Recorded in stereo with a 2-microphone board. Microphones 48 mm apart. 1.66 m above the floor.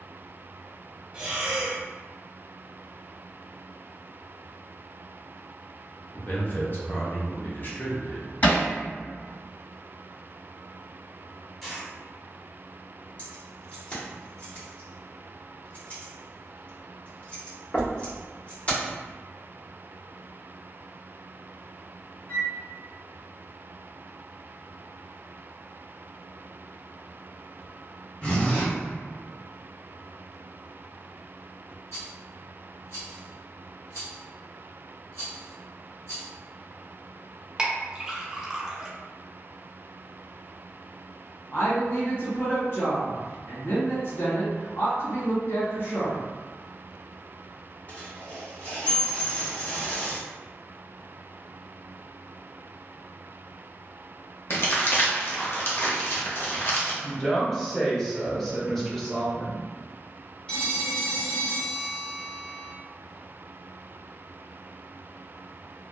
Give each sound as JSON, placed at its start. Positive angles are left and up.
{"t": 1.1, "sound": "breathing", "side_deg": -20, "distance_m": 0.8}
{"t": 6.1, "sound": "a man speaking", "side_deg": 45, "distance_m": 0.6}
{"t": 8.4, "sound": "hammering", "side_deg": 35, "distance_m": 1.8}
{"t": 11.6, "sound": "a dropped coin", "side_deg": 0, "distance_m": 1.4}
{"t": 13.2, "sound": "keys jangling", "side_deg": 35, "distance_m": 1.0}
{"t": 17.7, "sound": "knocking", "side_deg": 35, "distance_m": 0.5}
{"t": 22.3, "sound": "a flute", "side_deg": 45, "distance_m": 0.6}
{"t": 28.2, "sound": "a zipper", "side_deg": 30, "distance_m": 1.2}
{"t": 31.9, "sound": "a rattle", "side_deg": 75, "distance_m": 0.9}
{"t": 37.6, "sound": "a clink", "side_deg": -15, "distance_m": 0.5}
{"t": 41.5, "sound": "a woman speaking", "side_deg": 45, "distance_m": 1.2}
{"t": 47.9, "sound": "a dropped coin", "side_deg": 40, "distance_m": 1.3}
{"t": 54.5, "sound": "crumpling", "side_deg": 55, "distance_m": 0.7}
{"t": 57.0, "sound": "a woman speaking", "side_deg": 5, "distance_m": 0.8}
{"t": 60.5, "sound": "a phone ringing", "side_deg": 15, "distance_m": 0.7}